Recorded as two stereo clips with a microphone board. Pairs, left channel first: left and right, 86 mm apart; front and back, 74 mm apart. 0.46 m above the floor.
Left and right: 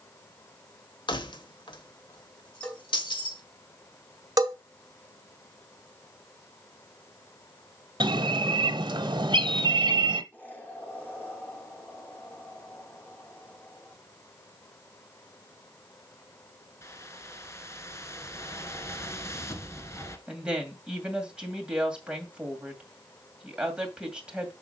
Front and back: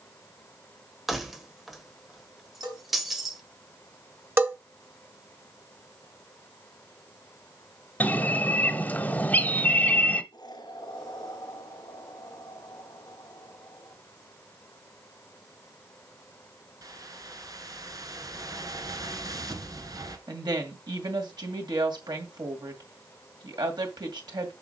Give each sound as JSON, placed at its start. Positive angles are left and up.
{"t": 1.1, "sound": "keys jangling", "azimuth_deg": 95, "distance_m": 1.0}
{"t": 2.6, "sound": "a bell", "azimuth_deg": 165, "distance_m": 3.5}
{"t": 4.4, "sound": "a bell", "azimuth_deg": -125, "distance_m": 1.1}
{"t": 8.0, "sound": "a bird", "azimuth_deg": -70, "distance_m": 0.8}
{"t": 10.3, "sound": "an explosion", "azimuth_deg": 20, "distance_m": 2.5}
{"t": 16.8, "sound": "a whoosh", "azimuth_deg": 145, "distance_m": 1.3}
{"t": 20.3, "sound": "a woman speaking", "azimuth_deg": -170, "distance_m": 2.0}